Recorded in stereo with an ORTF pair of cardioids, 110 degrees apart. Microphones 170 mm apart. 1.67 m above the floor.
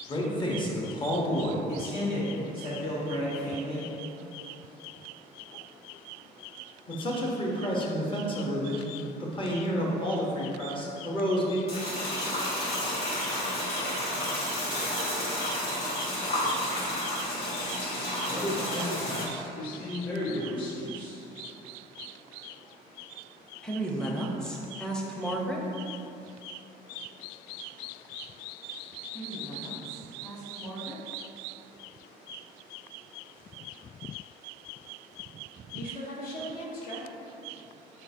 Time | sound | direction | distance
0.1 | a man speaking | 25° left | 0.9 m
1.7 | a man speaking | 65° left | 1.9 m
6.9 | a man speaking | 30° left | 1.0 m
11.7 | boiling | 70° left | 1.5 m
18.2 | a man speaking | 25° left | 1.2 m
23.6 | a woman speaking | 5° left | 0.7 m
29.1 | a woman speaking | 5° left | 0.9 m
35.7 | a woman speaking | 60° left | 1.1 m